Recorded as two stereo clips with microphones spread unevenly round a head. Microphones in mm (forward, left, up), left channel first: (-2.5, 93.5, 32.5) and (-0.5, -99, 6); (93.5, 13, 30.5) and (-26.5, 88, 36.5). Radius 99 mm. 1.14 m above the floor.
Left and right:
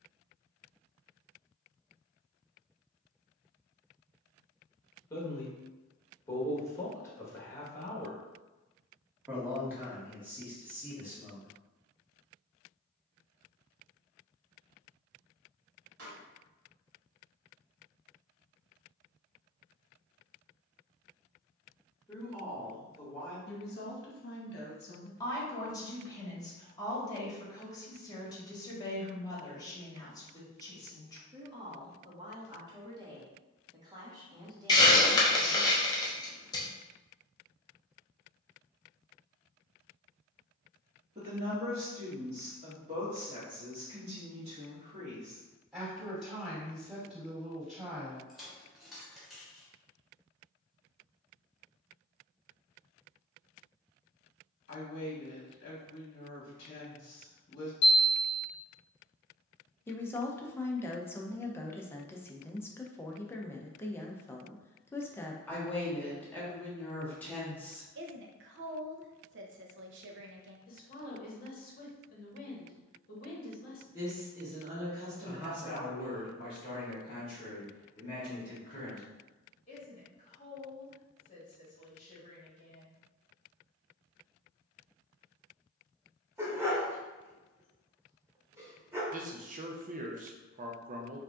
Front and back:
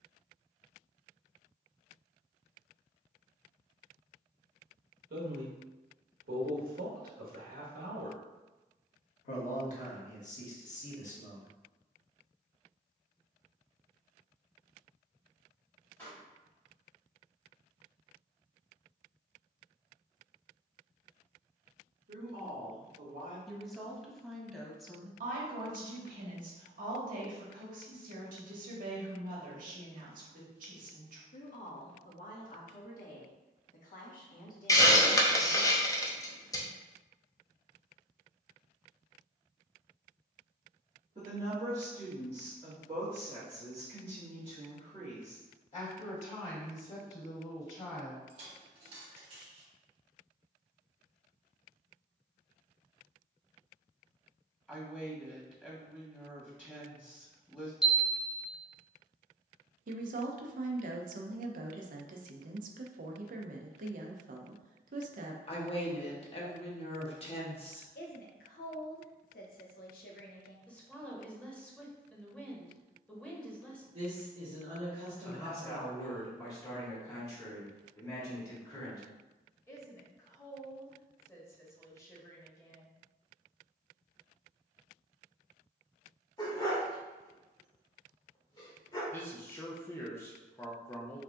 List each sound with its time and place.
5.1 s a man speaking: 165° left, 1.2 m
9.3 s a man speaking: 15° right, 1.4 m
16.0 s a pop: 115° right, 1.4 m
22.1 s a woman speaking: 175° left, 1.5 m
23.5 s a woman speaking: 55° left, 1.2 m
25.2 s a woman speaking: 165° left, 1.4 m
31.3 s a woman speaking: 25° right, 1.2 m
34.7 s a hiss: 20° left, 0.8 m
41.1 s a woman speaking: 145° right, 1.7 m
45.7 s a woman speaking: 5° right, 1.6 m
48.3 s a dropped coin: 170° left, 1.0 m
54.7 s a woman speaking: 50° left, 1.4 m
57.8 s a chime: 55° left, 1.1 m
59.9 s a woman speaking: 170° left, 0.6 m
65.5 s a woman speaking: 5° left, 1.2 m
68.0 s a woman speaking: 65° right, 0.6 m
70.7 s a woman speaking: 50° left, 1.2 m
73.9 s a woman speaking: 160° right, 1.6 m
75.2 s a man speaking: 30° left, 1.6 m
79.7 s a woman speaking: 35° left, 1.5 m
86.4 s a dog barking: 15° right, 0.8 m
89.1 s a man speaking: 100° right, 0.6 m